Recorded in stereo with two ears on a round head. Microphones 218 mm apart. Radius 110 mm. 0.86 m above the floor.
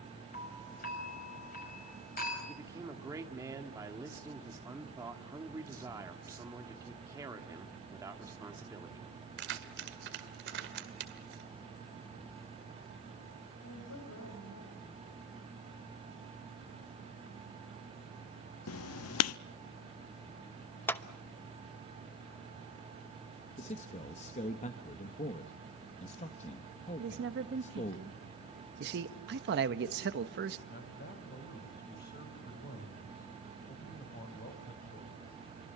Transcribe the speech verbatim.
He became a great man by listing his unthought, hungry desire for someone to take care of him without responsibility. The six girls scurried backward and forward, instructing, holding, it has never been painted. You see, I thought I would get settled first.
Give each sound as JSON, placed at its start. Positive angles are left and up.
{"t": 0.3, "sound": "a doorbell", "side_deg": 40, "distance_m": 6.0}
{"t": 2.5, "sound": "a man speaking", "side_deg": -15, "distance_m": 2.0}
{"t": 9.4, "sound": "keys jangling", "side_deg": -45, "distance_m": 2.0}
{"t": 13.6, "sound": "a woman speaking", "side_deg": 65, "distance_m": 5.5}
{"t": 18.7, "sound": "writing", "side_deg": 65, "distance_m": 0.5}
{"t": 20.9, "sound": "a clap", "side_deg": 10, "distance_m": 0.8}
{"t": 23.6, "sound": "a man speaking", "side_deg": 30, "distance_m": 1.1}
{"t": 27.0, "sound": "a woman speaking", "side_deg": -50, "distance_m": 1.2}
{"t": 28.8, "sound": "a man speaking", "side_deg": -45, "distance_m": 1.1}
{"t": 30.7, "sound": "a man speaking", "side_deg": 45, "distance_m": 5.0}